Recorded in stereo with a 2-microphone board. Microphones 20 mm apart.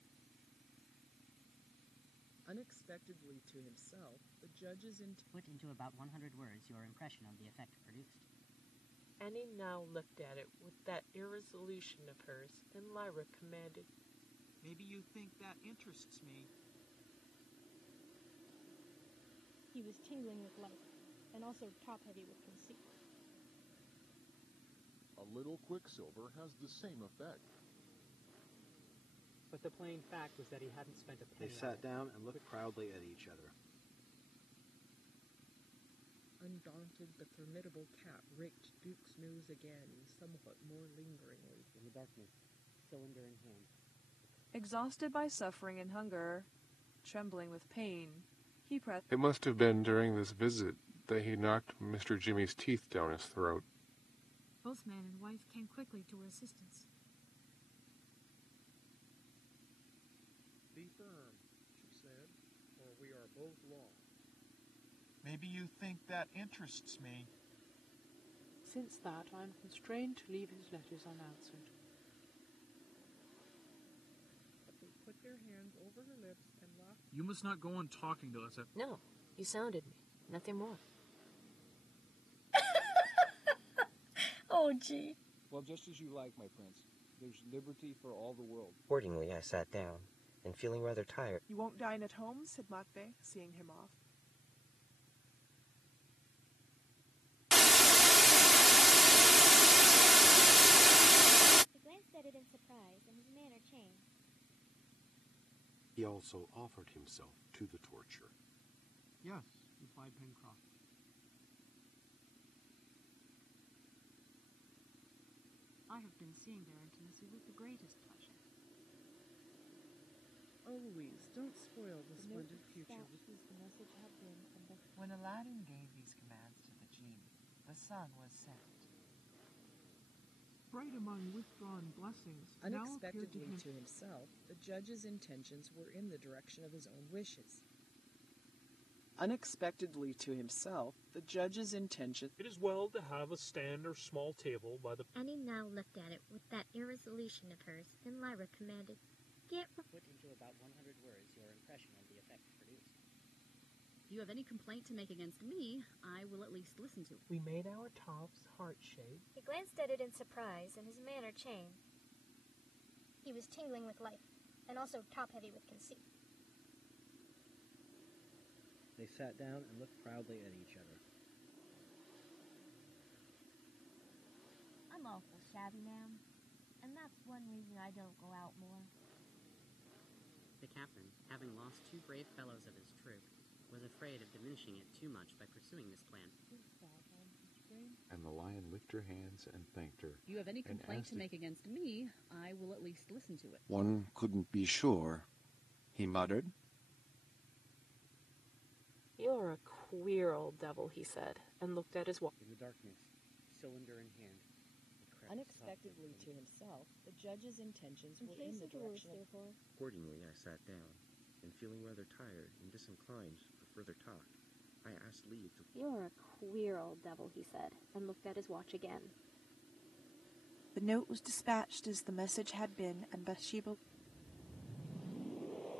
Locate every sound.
2.5 s a woman speaking: 80° right
5.3 s a man speaking: 20° left (ahead or behind)
9.2 s a woman speaking: 60° left (ahead or behind)
14.6 s a man speaking: 30° left (ahead or behind)
19.7 s a woman speaking: 60° right (ahead or behind)
25.2 s a man speaking: 75° right (ahead or behind)
29.5 s a man speaking: 55° right (ahead or behind)
31.4 s a man speaking: 15° left (ahead or behind)
36.4 s a woman speaking: 15° left (ahead or behind)
41.8 s a man speaking: 20° left (ahead or behind)
44.5 s a woman speaking: 20° left (ahead or behind)
49.1 s a man speaking: 20° right (ahead or behind)
54.6 s a woman speaking: centre (ahead or behind)
60.7 s a man speaking: 50° right (ahead or behind)
65.2 s a man speaking: 40° left (ahead or behind)
68.7 s a woman speaking: 50° right (ahead or behind)
74.7 s a woman speaking: 5° right (ahead or behind)
77.1 s a man speaking: 10° left (ahead or behind)
78.8 s a woman speaking: 5° right (ahead or behind)
82.5 s a giggle: 35° left (ahead or behind)
85.5 s a man speaking: 40° right (ahead or behind)
88.9 s a man speaking: 35° left (ahead or behind)
91.5 s a woman speaking: 25° left (ahead or behind)
97.5 s a hiss: 20° right (ahead or behind)
101.7 s a woman speaking: 80° right
106.0 s a man speaking: 30° right (ahead or behind)
109.2 s a man speaking: 40° left (ahead or behind)
115.9 s a woman speaking: 80° right
120.7 s a woman speaking: 40° left (ahead or behind)
122.2 s a woman speaking: 75° right (ahead or behind)
125.0 s a woman speaking: 70° right (ahead or behind)
130.7 s a woman speaking: 80° left
132.6 s a woman speaking: 20° left (ahead or behind)
139.2 s a woman speaking: 20° left (ahead or behind)
142.4 s a man speaking: 10° right (ahead or behind)
145.2 s a woman speaking: 70° right (ahead or behind)
149.9 s a man speaking: 50° right (ahead or behind)
154.1 s a woman speaking: centre (ahead or behind)
157.3 s a woman speaking: 30° right (ahead or behind)
159.4 s a woman speaking: 10° left (ahead or behind)
163.2 s a woman speaking: 20° right (ahead or behind)
169.0 s a man speaking: 65° right (ahead or behind)
174.9 s a woman speaking: 70° left (ahead or behind)
180.6 s a man speaking: 5° right (ahead or behind)
186.4 s a woman speaking: 5° left (ahead or behind)
188.1 s a man speaking: 15° right (ahead or behind)
190.3 s a woman speaking: 35° right (ahead or behind)
193.7 s a man speaking: 10° left (ahead or behind)
199.2 s a woman speaking: 5° right (ahead or behind)
202.4 s a man speaking: 40° right (ahead or behind)
205.3 s a woman speaking: 85° right
208.2 s a woman speaking: 30° right (ahead or behind)
209.8 s a man speaking: 20° right (ahead or behind)
215.8 s a woman speaking: 40° right (ahead or behind)
220.8 s a woman speaking: 5° left (ahead or behind)
223.9 s a whoosh: 55° left (ahead or behind)